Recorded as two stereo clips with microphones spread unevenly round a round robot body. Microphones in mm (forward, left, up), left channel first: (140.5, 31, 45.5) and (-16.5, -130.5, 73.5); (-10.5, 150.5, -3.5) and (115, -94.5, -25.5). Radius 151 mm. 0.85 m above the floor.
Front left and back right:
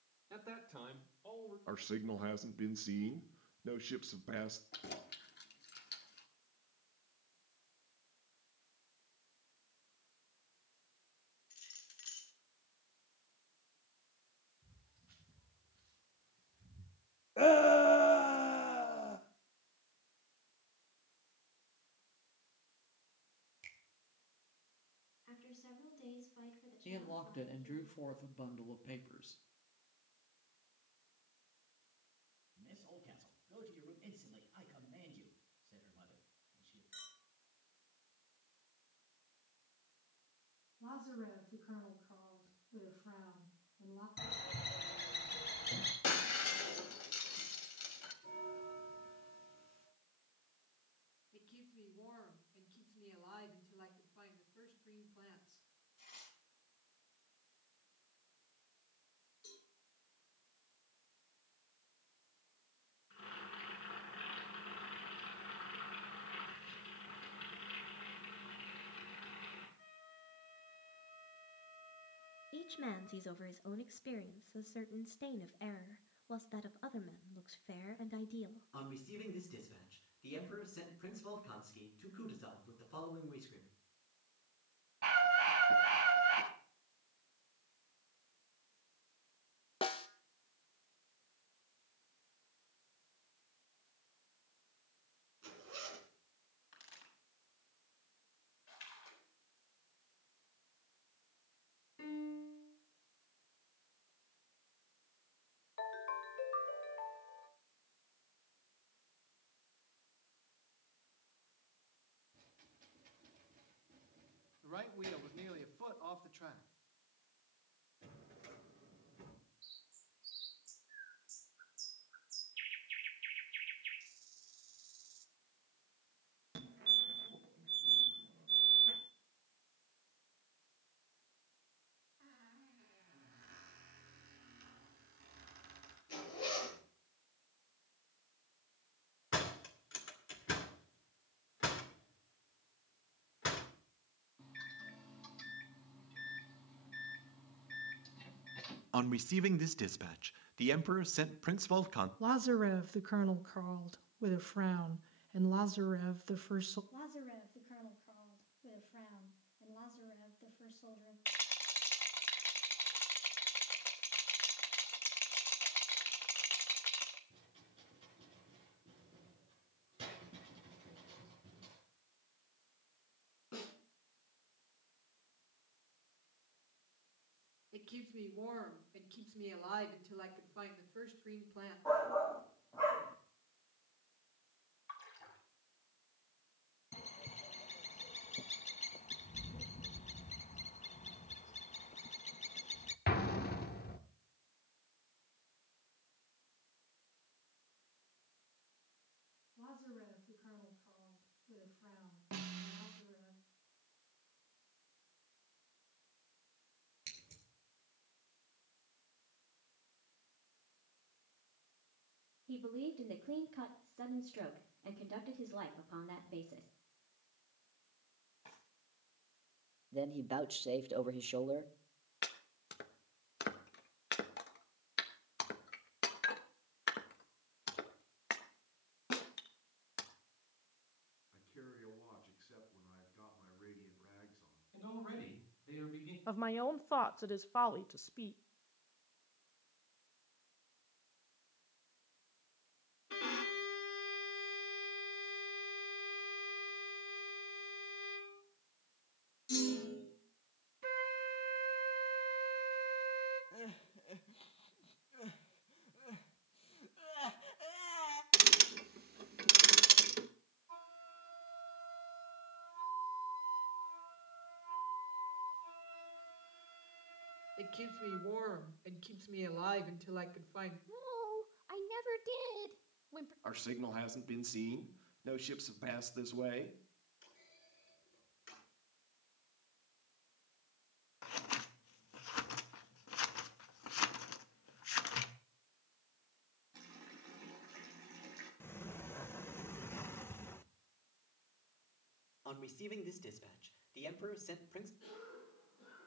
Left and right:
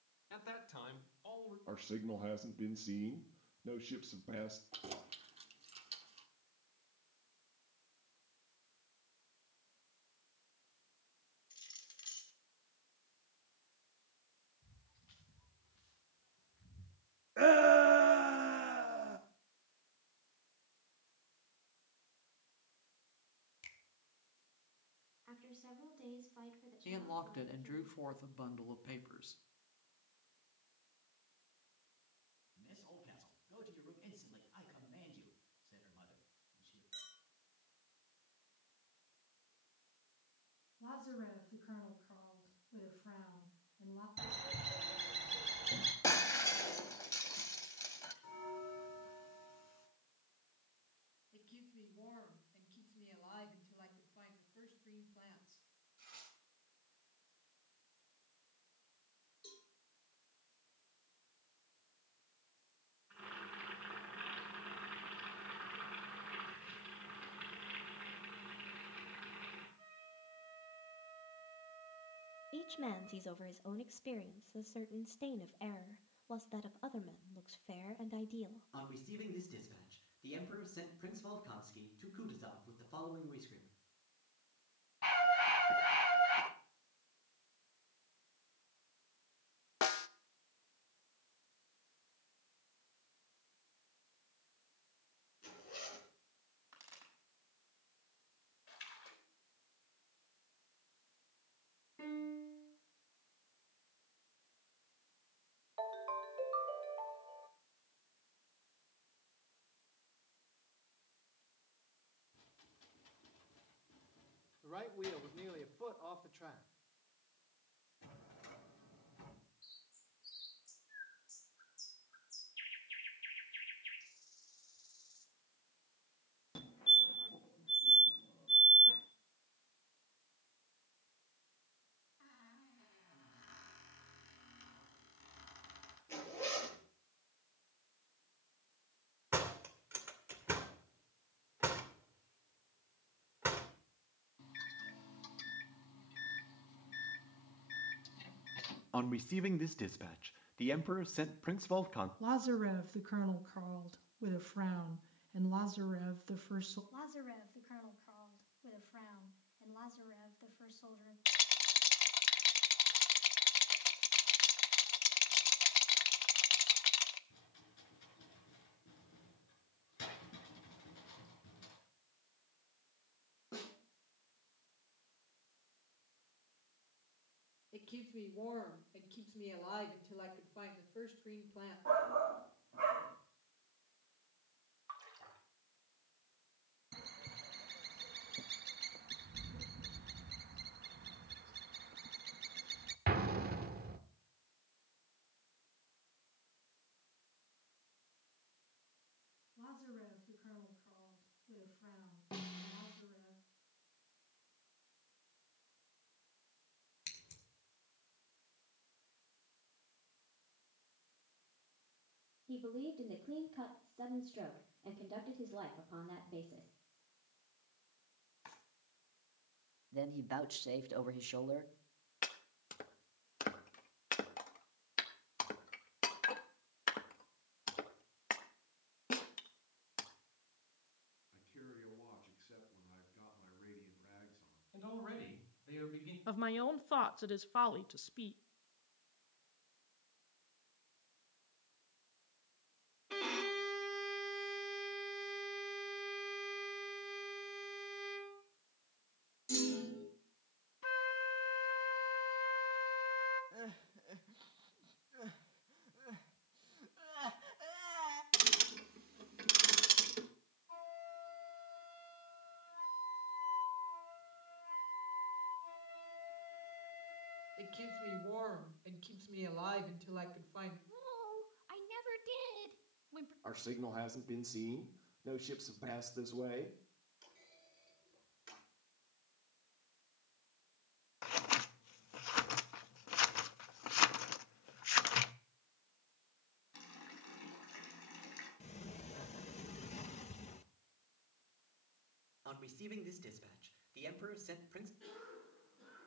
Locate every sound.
0.3 s a man speaking: 150° left, 2.5 m; by 1.6 s 125° left, 3 m
1.7 s a man speaking: 125° right, 1.1 m
4.7 s keys jangling: 5° left, 1.7 m
11.5 s keys jangling: 40° left, 2 m
14.6 s footsteps: 140° left, 4.5 m; by 17.0 s 175° left, 2.5 m
17.4 s a shout: 15° right, 1.2 m
23.6 s a finger snap: 165° left, 1.4 m
25.2 s a woman speaking: 20° left, 10 m
26.9 s a woman speaking: 100° left, 1.8 m
32.6 s a man speaking: 160° left, 7 m
36.9 s a clink: 10° left, 9.5 m
40.8 s a woman speaking: 75° left, 5 m
44.2 s a bird: 5° left, 5.5 m
46.0 s breaking glass: 40° left, 2 m
48.2 s a bell: 105° left, 4.5 m
51.3 s a woman speaking: 55° left, 5.5 m
56.0 s tearing paper: 5° right, 5 m
59.4 s a cowbell: 45° left, 10 m
63.1 s boiling: 20° left, 8 m
69.8 s a flute: 10° left, 9 m
72.5 s a woman speaking: 50° left, 1.2 m
78.7 s a man speaking: 40° left, 8 m
85.0 s a scream: 170° left, 5 m
89.8 s a snare drum: 105° left, 0.8 m
95.4 s a zipper: straight behind, 3.5 m
96.7 s a pop: 15° left, 8 m
98.7 s a splash: 75° left, 4 m
102.0 s a piano: 35° left, 8 m
105.8 s a ringtone: 10° left, 1.4 m
112.3 s a rattle: 165° left, 2 m
114.6 s a man speaking: 150° right, 1.7 m
118.0 s a drawer: 160° left, 8.5 m
119.6 s a bird: 165° right, 1.2 m
126.5 s a fire alarm: 165° right, 1.8 m
132.2 s a squeak: 165° left, 2 m
136.1 s a zipper: 35° left, 9 m
139.3 s a door slam: 20° left, 2.5 m
144.4 s a microwave: 130° left, 1.4 m
148.9 s a man speaking: 155° right, 0.7 m
152.2 s a woman speaking: 110° right, 0.9 m
156.9 s a woman speaking: 100° left, 2.5 m
161.2 s a rattle: 125° left, 0.9 m
167.3 s a rattle: 155° left, 4.5 m
173.5 s a snare drum: 40° left, 8.5 m
177.7 s a woman speaking: 170° right, 3.5 m
181.8 s a shout: 25° right, 1.9 m
184.9 s a splash: 15° left, 4.5 m
186.9 s a bird: 10° right, 0.7 m
193.1 s an explosion: 5° right, 1.1 m
199.6 s a woman speaking: 65° left, 6.5 m
202.3 s a snare drum: 165° right, 1.5 m
207.1 s scissors: 155° left, 3 m
212.5 s a woman speaking: 135° right, 2.5 m
218.4 s a drawer: 115° left, 4 m
219.9 s a man speaking: 70° right, 1.2 m
222.2 s chopping: 60° left, 1.2 m
229.1 s a snare drum: 55° left, 2 m
231.3 s a man speaking: 55° left, 7 m
234.7 s a man speaking: 85° left, 6.5 m
236.3 s a woman speaking: 105° left, 0.6 m
243.1 s a violin: 25° left, 1.4 m
249.5 s a clunk: 40° left, 7.5 m
250.8 s a flute: 170° left, 1.3 m
253.5 s crying: straight ahead, 1.2 m
258.3 s ticking: 100° right, 1.0 m
260.7 s a flute: straight behind, 5 m
267.6 s a woman speaking: 110° right, 2.5 m
270.9 s a woman speaking: 55° right, 1.2 m
273.4 s a man speaking: 140° right, 2 m
277.2 s a clunk: 10° left, 9.5 m
281.2 s scissors: 80° left, 0.5 m
286.7 s a running tap: 150° left, 3.5 m
288.6 s a sliding door: 85° left, 0.6 m
292.4 s a man speaking: 10° right, 3.5 m
295.0 s a cough: 30° left, 9.5 m